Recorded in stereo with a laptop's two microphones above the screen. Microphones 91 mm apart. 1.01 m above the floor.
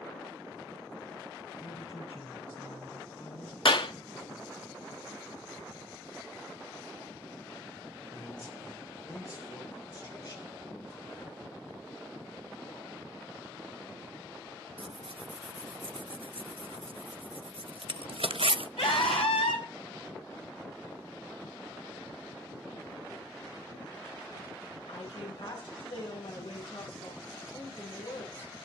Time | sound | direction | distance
1.6 | a woman speaking | 75° left (ahead or behind) | 9.5 m
3.6 | a clap | 65° left (ahead or behind) | 1.1 m
8.1 | a man speaking | 40° left (ahead or behind) | 3.5 m
14.8 | tearing paper | 80° right | 0.6 m
18.8 | a scream | 85° left | 5.5 m
24.9 | a woman speaking | 85° left | 10 m